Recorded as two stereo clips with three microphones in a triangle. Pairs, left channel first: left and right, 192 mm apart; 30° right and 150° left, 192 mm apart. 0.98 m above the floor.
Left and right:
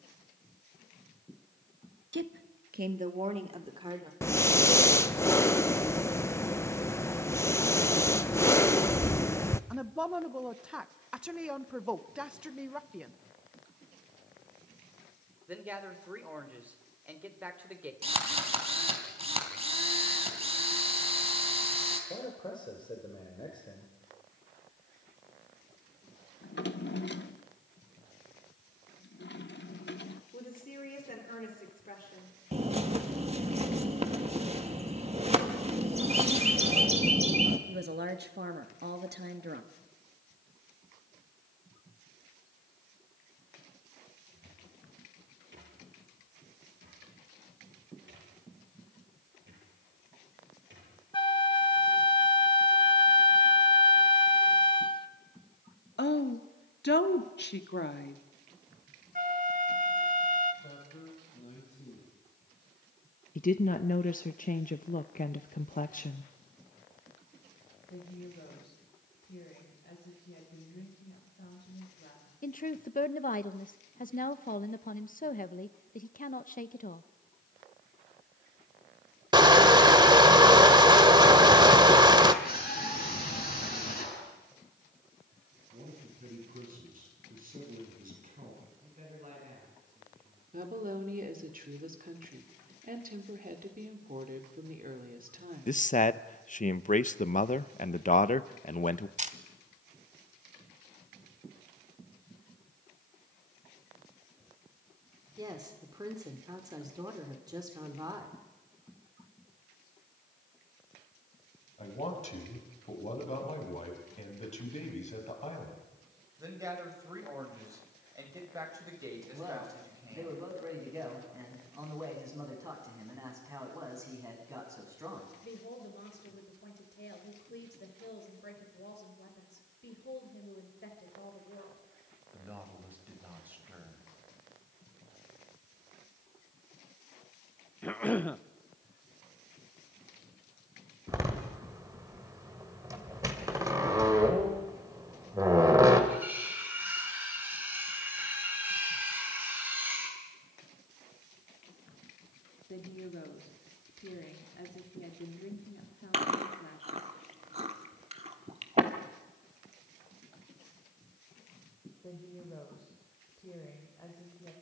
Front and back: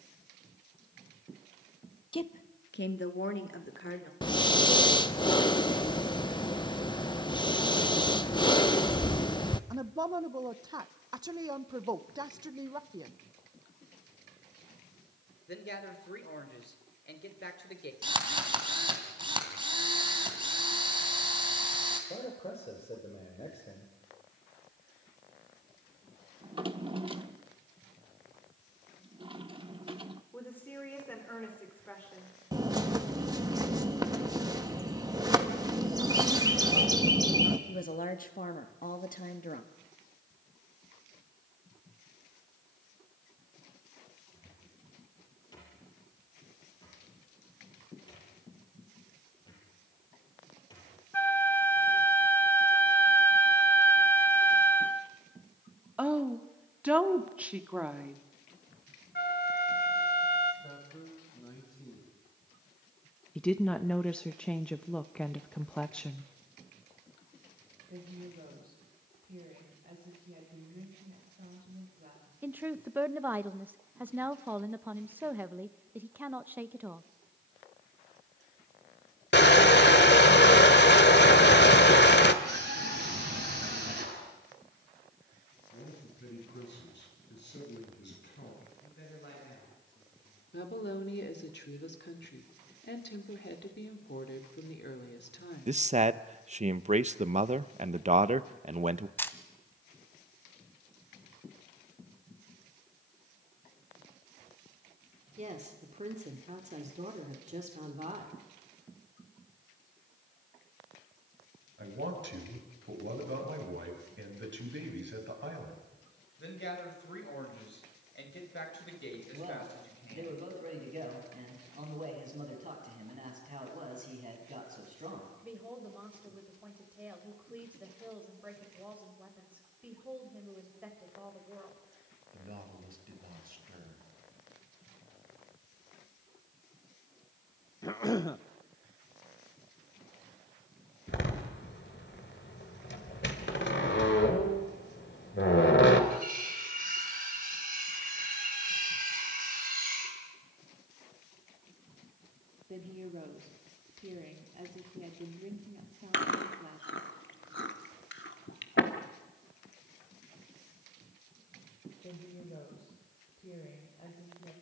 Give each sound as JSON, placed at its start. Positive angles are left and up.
{"t": 2.1, "sound": "a woman speaking", "azimuth_deg": -95, "distance_m": 1.0}
{"t": 4.2, "sound": "breathing", "azimuth_deg": 20, "distance_m": 0.7}
{"t": 9.7, "sound": "a woman speaking", "azimuth_deg": -170, "distance_m": 0.9}
{"t": 15.5, "sound": "a man speaking", "azimuth_deg": -10, "distance_m": 2.5}
{"t": 18.0, "sound": "a drill", "azimuth_deg": -145, "distance_m": 2.5}
{"t": 22.1, "sound": "a man speaking", "azimuth_deg": 25, "distance_m": 3.5}
{"t": 26.4, "sound": "a drawer", "azimuth_deg": 90, "distance_m": 0.9}
{"t": 30.3, "sound": "a woman speaking", "azimuth_deg": 50, "distance_m": 3.5}
{"t": 32.5, "sound": "a bird", "azimuth_deg": -140, "distance_m": 1.5}
{"t": 37.7, "sound": "a woman speaking", "azimuth_deg": -70, "distance_m": 1.7}
{"t": 44.3, "sound": "a cupboard door", "azimuth_deg": -95, "distance_m": 9.0}
{"t": 51.1, "sound": "a flute", "azimuth_deg": 45, "distance_m": 0.7}
{"t": 56.0, "sound": "a woman speaking", "azimuth_deg": 70, "distance_m": 1.5}
{"t": 59.1, "sound": "a flute", "azimuth_deg": -50, "distance_m": 1.3}
{"t": 60.6, "sound": "a man speaking", "azimuth_deg": 40, "distance_m": 7.5}
{"t": 63.4, "sound": "a woman speaking", "azimuth_deg": 55, "distance_m": 0.7}
{"t": 67.9, "sound": "a woman speaking", "azimuth_deg": 115, "distance_m": 5.5}
{"t": 72.4, "sound": "a woman speaking", "azimuth_deg": 75, "distance_m": 0.9}
{"t": 79.3, "sound": "crushing", "azimuth_deg": -25, "distance_m": 1.4}
{"t": 82.4, "sound": "a scream", "azimuth_deg": 125, "distance_m": 9.5}
{"t": 85.7, "sound": "a man speaking", "azimuth_deg": -50, "distance_m": 9.0}
{"t": 88.8, "sound": "a man speaking", "azimuth_deg": -45, "distance_m": 9.0}
{"t": 90.5, "sound": "a woman speaking", "azimuth_deg": -50, "distance_m": 3.0}
{"t": 95.7, "sound": "a man speaking", "azimuth_deg": 115, "distance_m": 0.7}
{"t": 99.2, "sound": "a camera shutter", "azimuth_deg": -105, "distance_m": 1.0}
{"t": 105.4, "sound": "a woman speaking", "azimuth_deg": -160, "distance_m": 2.5}
{"t": 111.8, "sound": "a man speaking", "azimuth_deg": 140, "distance_m": 6.0}
{"t": 116.4, "sound": "a man speaking", "azimuth_deg": -20, "distance_m": 5.5}
{"t": 119.3, "sound": "a man speaking", "azimuth_deg": -165, "distance_m": 7.5}
{"t": 125.4, "sound": "a woman speaking", "azimuth_deg": 70, "distance_m": 3.5}
{"t": 132.3, "sound": "a man speaking", "azimuth_deg": -170, "distance_m": 4.5}
{"t": 137.8, "sound": "a cough", "azimuth_deg": 15, "distance_m": 0.6}
{"t": 141.1, "sound": "a door slam", "azimuth_deg": -15, "distance_m": 2.5}
{"t": 146.1, "sound": "cutlery clinking", "azimuth_deg": -170, "distance_m": 3.5}
{"t": 152.7, "sound": "a woman speaking", "azimuth_deg": 105, "distance_m": 2.0}
{"t": 156.1, "sound": "chewing", "azimuth_deg": -35, "distance_m": 1.4}
{"t": 162.0, "sound": "a woman speaking", "azimuth_deg": 20, "distance_m": 4.0}